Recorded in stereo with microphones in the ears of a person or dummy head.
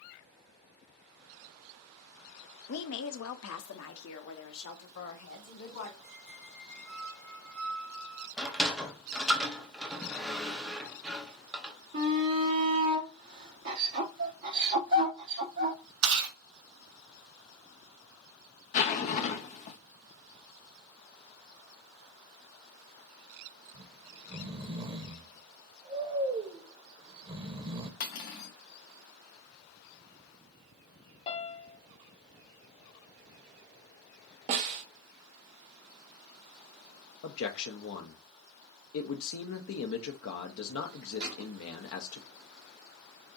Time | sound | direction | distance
2.7 | a woman speaking | 45° left (ahead or behind) | 0.5 m
6.0 | a squeak | 55° right (ahead or behind) | 3 m
8.4 | a sliding door | centre (ahead or behind) | 0.8 m
11.9 | a shout | 50° right (ahead or behind) | 2.5 m
16.0 | chewing | 55° right (ahead or behind) | 3 m
18.7 | a zipper | 45° left (ahead or behind) | 0.9 m
23.7 | snoring | 30° right (ahead or behind) | 0.6 m
28.0 | cutlery clinking | 45° left (ahead or behind) | 1.4 m
31.3 | a piano | 35° left (ahead or behind) | 0.8 m
34.5 | a snare drum | 35° right (ahead or behind) | 0.9 m
37.2 | a man speaking | 70° left (ahead or behind) | 0.8 m
41.2 | a thud | 45° right (ahead or behind) | 3 m